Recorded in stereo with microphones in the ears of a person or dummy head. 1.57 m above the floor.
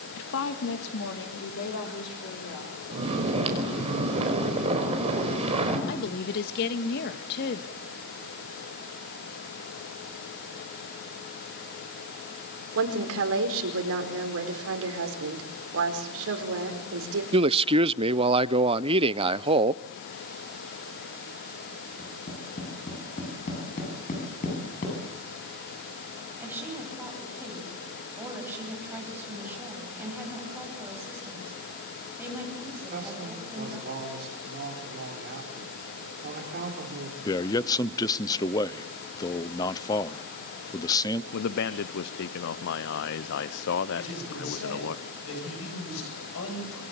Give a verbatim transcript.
Five next morning, we laid our wish for I believe it is getting nearer, too. Once in Calais, she would not know where to find her husband, whilst Chauvelin is different. You'll excuse me while I go on eating, I hope. If she had fought the king, or if she had tried to swim ashore and had not called for assistance, they might easily have kept them. They are yet some distance away, though not far. With the sand. When the bandage was taken off my eyes, I saw that I was in a water.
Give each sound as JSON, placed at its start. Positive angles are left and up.
{"t": 0.2, "sound": "a woman speaking", "side_deg": 80, "distance_m": 1.7}
{"t": 2.9, "sound": "snoring", "side_deg": -30, "distance_m": 5.0}
{"t": 5.9, "sound": "a woman speaking", "side_deg": 65, "distance_m": 1.7}
{"t": 12.8, "sound": "a woman speaking", "side_deg": -80, "distance_m": 4.5}
{"t": 17.3, "sound": "a man speaking", "side_deg": -30, "distance_m": 0.6}
{"t": 22.0, "sound": "tapping", "side_deg": 45, "distance_m": 8.5}
{"t": 26.4, "sound": "a woman speaking", "side_deg": -10, "distance_m": 9.5}
{"t": 32.8, "sound": "a man speaking", "side_deg": -55, "distance_m": 4.5}
{"t": 37.2, "sound": "a man speaking", "side_deg": 20, "distance_m": 0.8}
{"t": 41.3, "sound": "a man speaking", "side_deg": 70, "distance_m": 0.7}
{"t": 44.0, "sound": "a man speaking", "side_deg": 85, "distance_m": 8.5}